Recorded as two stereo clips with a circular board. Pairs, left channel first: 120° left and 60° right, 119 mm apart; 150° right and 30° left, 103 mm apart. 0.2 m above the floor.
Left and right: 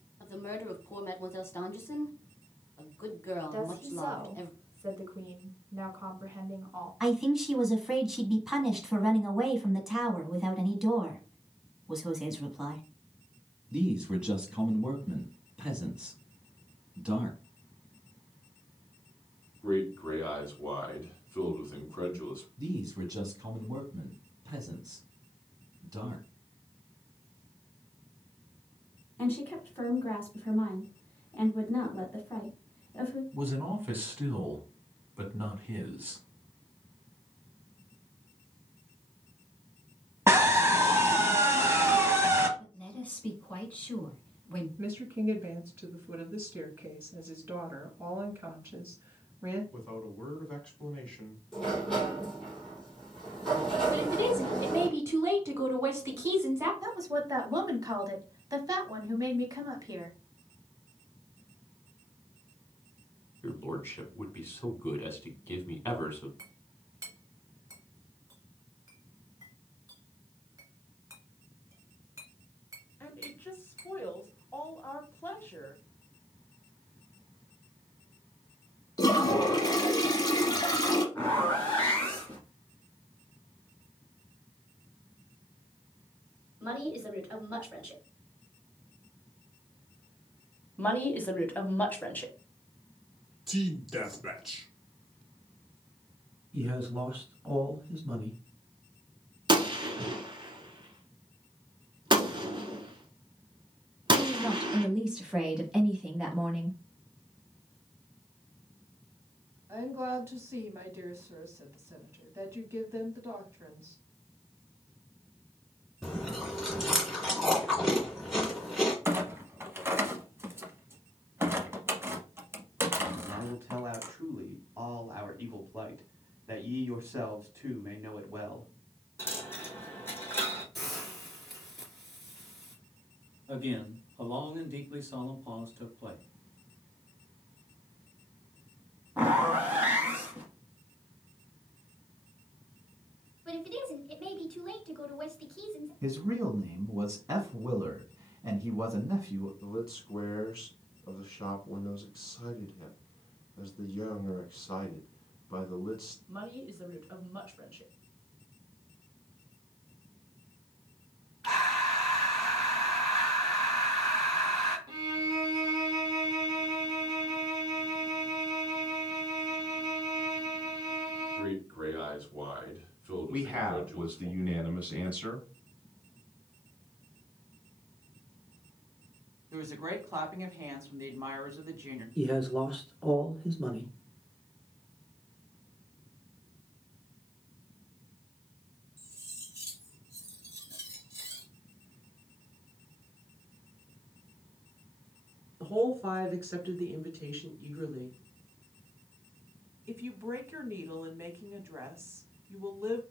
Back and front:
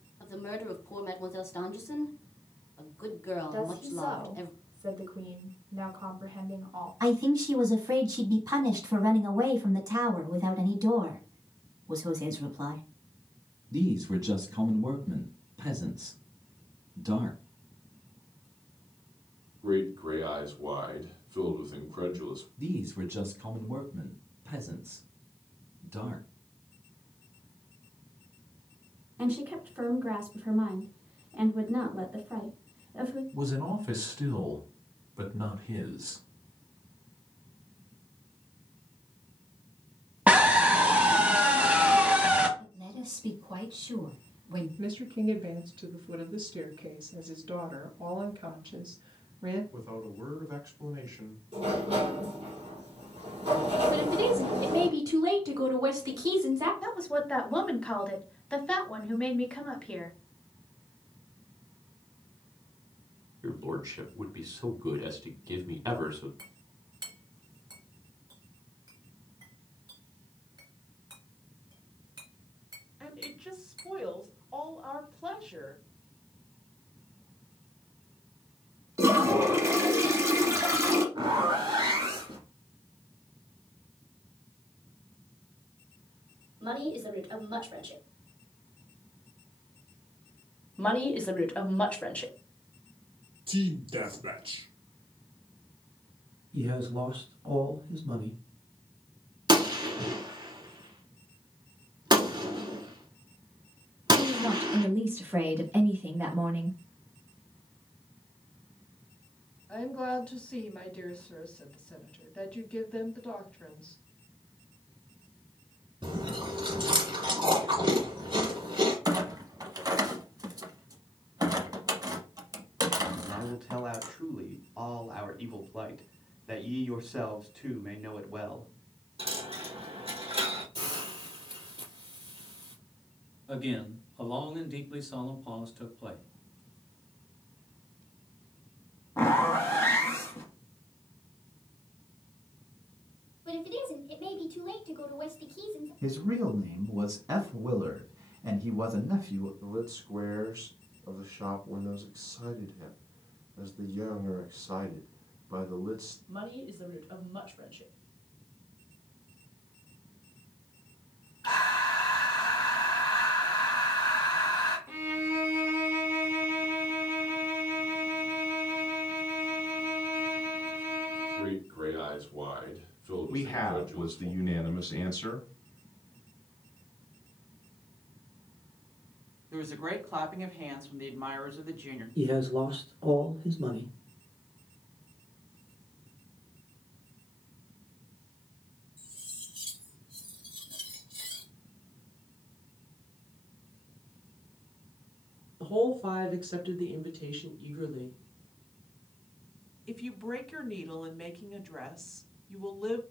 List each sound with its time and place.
0.2 s a woman speaking: 170° left, 1.1 m
3.5 s a woman speaking: 5° left, 1.8 m
7.0 s a man speaking: 25° left, 1.4 m
13.7 s a man speaking: 20° left, 1.3 m
19.6 s a man speaking: 55° left, 2.5 m
22.6 s a man speaking: 20° right, 1.5 m
29.2 s a woman speaking: 65° left, 1.2 m
33.3 s a man speaking: 5° left, 1.7 m
40.3 s a scream: 25° right, 1.0 m
42.6 s a woman speaking: 45° left, 2 m
44.8 s a woman speaking: 10° left, 2 m
49.7 s a man speaking: 45° left, 2 m
51.5 s a sliding door: 35° left, 2 m
53.9 s a woman speaking: straight ahead, 1.8 m
56.8 s a woman speaking: 80° right, 1.1 m
63.4 s a man speaking: 60° left, 1.5 m
66.4 s a clink: straight ahead, 1.6 m
73.0 s a woman speaking: 105° left, 1.0 m
79.0 s a toilet flushing: 80° left, 0.8 m
81.2 s a zipper: 50° left, 2 m
86.6 s a woman speaking: 20° left, 2.5 m
90.8 s a woman speaking: 160° left, 1.0 m
93.5 s a man speaking: 30° left, 2 m
96.5 s a man speaking: 15° left, 2.5 m
99.5 s a gunshot: 15° right, 0.9 m
104.2 s a woman speaking: 15° left, 1.1 m
109.7 s a woman speaking: 85° right, 1.2 m
116.0 s chewing: 30° left, 2 m
119.0 s a clunk: straight ahead, 0.7 m
123.2 s a man speaking: 40° right, 1.3 m
129.2 s a dropped coin: 50° left, 1.6 m
130.8 s a hiss: 30° left, 2.0 m
133.5 s a man speaking: 55° right, 1.2 m
139.2 s a zipper: 115° right, 1.1 m
143.4 s a woman speaking: 155° right, 1.7 m
146.0 s a man speaking: 5° right, 2 m
149.6 s a man speaking: 65° left, 1.7 m
156.3 s a woman speaking: 10° left, 2.5 m
161.4 s breathing: 150° right, 2 m
164.9 s a violin: 25° right, 0.8 m
171.4 s a man speaking: 15° left, 2.5 m
173.3 s a man speaking: 130° right, 2 m
179.5 s a woman speaking: 15° right, 1.3 m
182.2 s a man speaking: 30° left, 2 m
189.0 s cutlery clinking: 5° left, 1.7 m
195.6 s a woman speaking: 10° left, 2.5 m
199.9 s a woman speaking: 65° right, 1.0 m